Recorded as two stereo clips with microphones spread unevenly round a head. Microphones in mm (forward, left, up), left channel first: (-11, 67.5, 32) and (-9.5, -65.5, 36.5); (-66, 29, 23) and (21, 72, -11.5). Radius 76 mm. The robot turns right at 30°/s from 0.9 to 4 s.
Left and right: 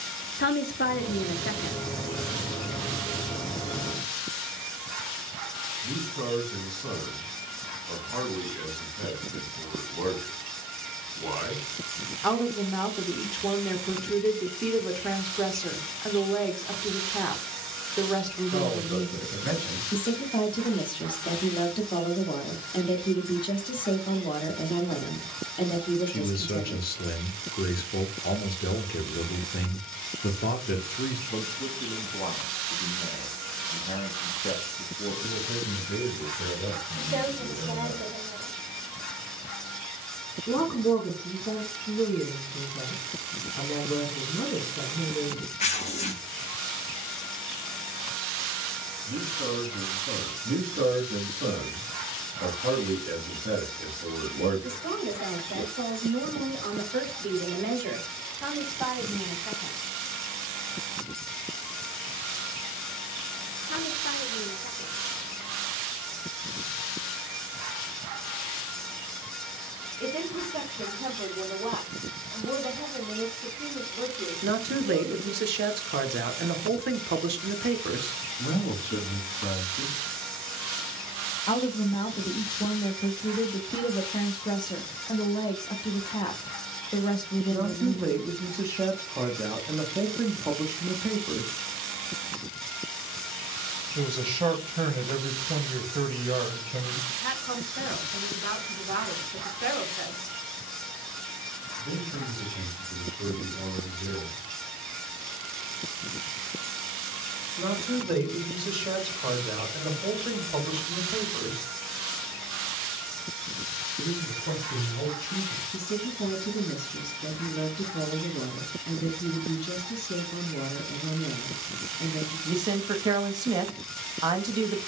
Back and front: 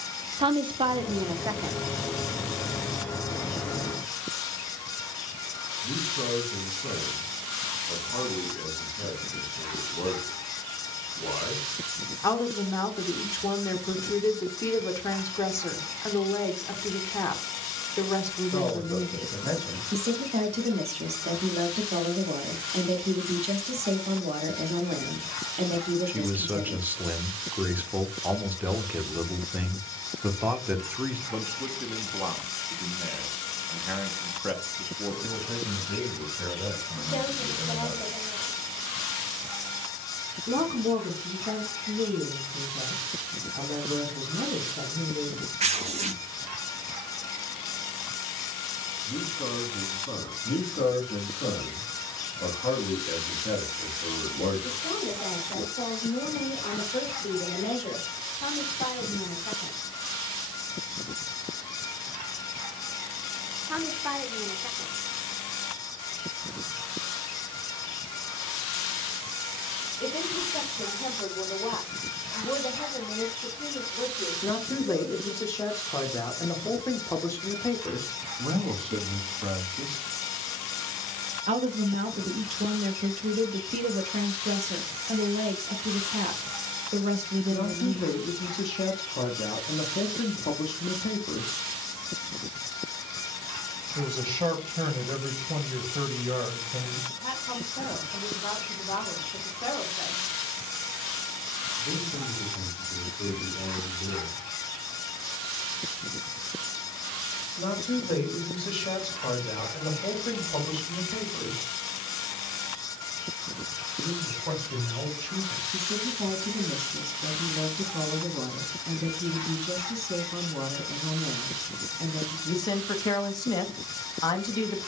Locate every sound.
0.4 s a woman speaking: 70° left, 0.6 m; by 1.8 s 100° left, 0.6 m
5.8 s a man speaking: 155° right, 1.8 m
12.2 s a woman speaking: straight behind, 0.9 m
18.5 s a man speaking: 100° right, 1.5 m
19.9 s a woman speaking: 35° left, 0.8 m
26.1 s a man speaking: 105° left, 0.8 m
31.3 s a man speaking: 120° left, 0.7 m
35.2 s a man speaking: 85° left, 1.5 m
37.0 s a woman speaking: 145° right, 2.5 m
40.5 s a woman speaking: 25° left, 1.7 m
45.6 s tearing paper: 45° left, 0.7 m
49.0 s a man speaking: 110° right, 2 m
50.4 s a man speaking: 125° right, 1.0 m
54.6 s a woman speaking: 110° right, 1.5 m
58.4 s a woman speaking: 175° right, 1.2 m
63.7 s a woman speaking: 105° left, 0.8 m
70.0 s a woman speaking: 130° right, 1.7 m
74.4 s a woman speaking: 85° right, 0.7 m
78.4 s a man speaking: 55° left, 1.0 m
81.5 s a woman speaking: 30° left, 0.5 m
87.5 s a woman speaking: 160° right, 0.7 m
94.0 s a man speaking: 40° right, 0.9 m
97.1 s a woman speaking: 95° right, 1.1 m
101.8 s a man speaking: 120° right, 1.9 m
107.6 s a woman speaking: 140° right, 2.0 m
114.0 s a man speaking: 60° left, 2 m
115.7 s a woman speaking: 85° left, 1.7 m
122.5 s a man speaking: 145° right, 0.7 m